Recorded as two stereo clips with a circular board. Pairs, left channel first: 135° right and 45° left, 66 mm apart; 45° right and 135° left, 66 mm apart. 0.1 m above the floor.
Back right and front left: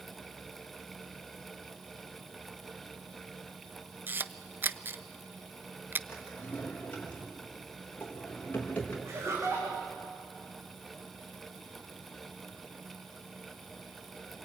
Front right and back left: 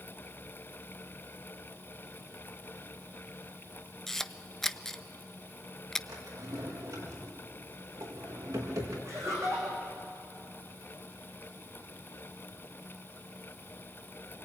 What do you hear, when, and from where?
4.1 s a camera shutter: 30° left, 0.6 m
6.1 s a drawer: 160° left, 6 m
9.1 s laughter: 90° left, 6.5 m